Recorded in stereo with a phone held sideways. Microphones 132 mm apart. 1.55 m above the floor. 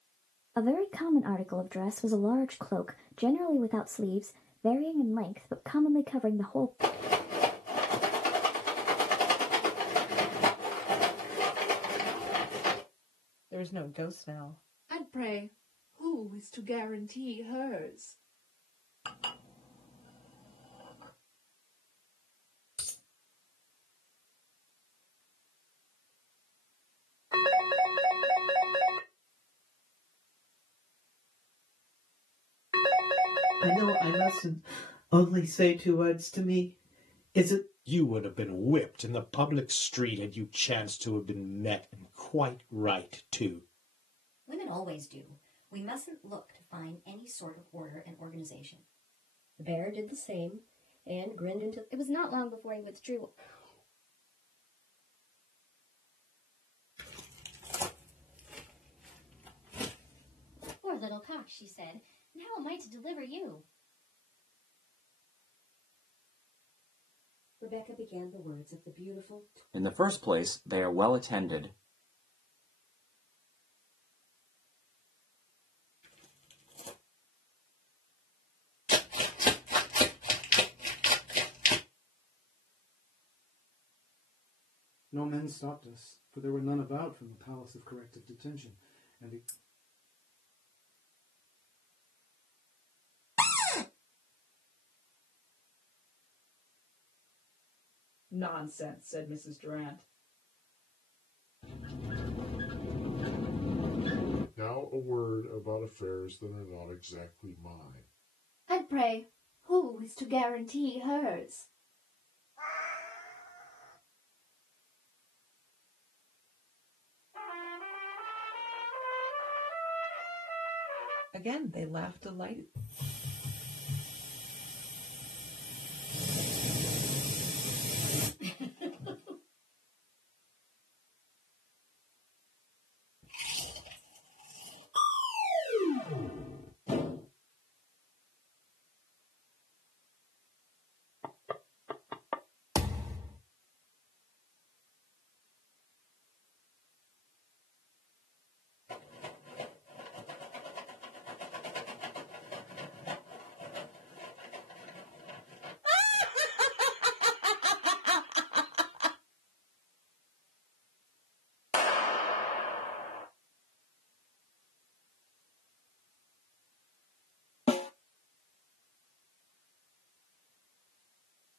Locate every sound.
0.6 s a woman speaking: 5° right (ahead or behind), 0.5 m
6.8 s a rattle: 80° left, 1.8 m
13.5 s a woman speaking: 45° left (ahead or behind), 0.8 m
14.9 s a woman speaking: 80° left, 1.6 m
19.1 s dishes clattering: 45° left (ahead or behind), 1.0 m
22.8 s a dropped coin: 65° left (ahead or behind), 2.5 m
27.3 s a phone ringing: 30° right (ahead or behind), 0.6 m
33.6 s a man speaking: 75° left (ahead or behind), 1.4 m
37.9 s a man speaking: 50° left (ahead or behind), 0.8 m
44.5 s a woman speaking: 85° left, 4 m
49.6 s a woman speaking: 60° right (ahead or behind), 1.0 m
51.9 s a woman speaking: 70° left (ahead or behind), 0.9 m
53.4 s whispering: 80° left, 1.4 m
57.0 s footsteps: 30° right (ahead or behind), 1.7 m; by 60.7 s 25° left (ahead or behind), 2.0 m
60.8 s a woman speaking: 80° left, 3 m
67.6 s a woman speaking: 85° left, 3 m
69.7 s a man speaking: 30° right (ahead or behind), 0.8 m
76.0 s footsteps: 55° left (ahead or behind), 3 m
78.9 s crumpling: 70° left (ahead or behind), 1.8 m
85.1 s a man speaking: 80° left, 1.4 m
89.5 s keys jangling: 20° left (ahead or behind), 0.9 m
93.4 s a cupboard door: 20° left (ahead or behind), 0.8 m
98.3 s a woman speaking: 80° left, 2.5 m
101.6 s a sliding door: 45° left (ahead or behind), 0.6 m
104.6 s a man speaking: 85° left, 3.5 m
108.7 s a woman speaking: 50° left (ahead or behind), 1.7 m
112.6 s a cat meowing: 50° left (ahead or behind), 1.6 m
117.3 s a trumpet: 60° left (ahead or behind), 2.5 m
121.3 s a woman speaking: 65° right (ahead or behind), 0.7 m
122.8 s a hiss: 80° left, 3.5 m
128.4 s a giggle: 70° left (ahead or behind), 3.5 m
133.2 s chewing: 75° left (ahead or behind), 4.5 m
134.9 s crushing: 55° left (ahead or behind), 1.0 m
141.2 s knocking: 15° left (ahead or behind), 0.6 m
142.8 s a thud: 25° right (ahead or behind), 1.3 m
148.9 s a rattle: 90° left, 3.5 m
155.8 s laughter: 45° right (ahead or behind), 0.8 m
161.7 s a clap: 60° left (ahead or behind), 1.3 m
167.7 s a snare drum: 50° left (ahead or behind), 0.5 m